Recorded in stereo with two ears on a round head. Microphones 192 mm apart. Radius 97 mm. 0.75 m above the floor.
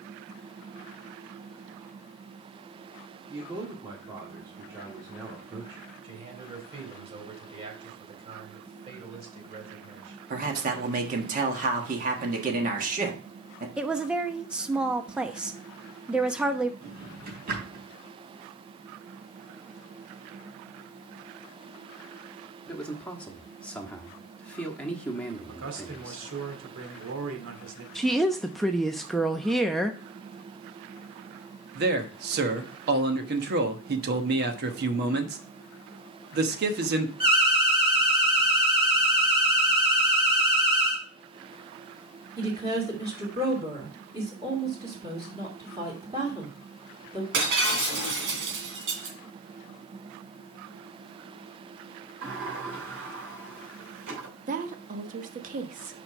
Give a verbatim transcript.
You voted my father's, which I was now approaching. She handed her feelings over to the actress with a kind of fatalistic resignation. Perhaps that will make him tell how he happened to get in our ship. It was a very small place. There was hardly... It was impossible, somehow, to feel any humanity. Augustine was sure to bring glory on his lips. She is the prettiest girl here. There, sir, all under control, he told me after a few moments. The skiff is in... He declares that Mister Broberg is almost disposed not to fight the battle. The... That alters the case.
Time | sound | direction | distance
3.3 | a man speaking | 20° right (ahead or behind) | 1.8 m
6.0 | a man speaking | 30° right (ahead or behind) | 3.5 m
10.3 | a man speaking | 40° right (ahead or behind) | 1.6 m
13.8 | a woman speaking | 5° right (ahead or behind) | 0.7 m
16.8 | a drawer | 50° right (ahead or behind) | 3.5 m
22.7 | a man speaking | 5° left (ahead or behind) | 1.2 m
25.5 | a man speaking | 75° right (ahead or behind) | 1.9 m
27.9 | a woman speaking | centre (ahead or behind) | 0.6 m
31.8 | a man speaking | 50° right (ahead or behind) | 1.1 m
37.2 | an alarm | 25° right (ahead or behind) | 1.8 m
42.4 | a woman speaking | 20° right (ahead or behind) | 2.5 m
47.3 | breaking glass | 65° right (ahead or behind) | 2.5 m
52.2 | a sliding door | 75° right (ahead or behind) | 3 m
54.5 | a woman speaking | 40° right (ahead or behind) | 1.0 m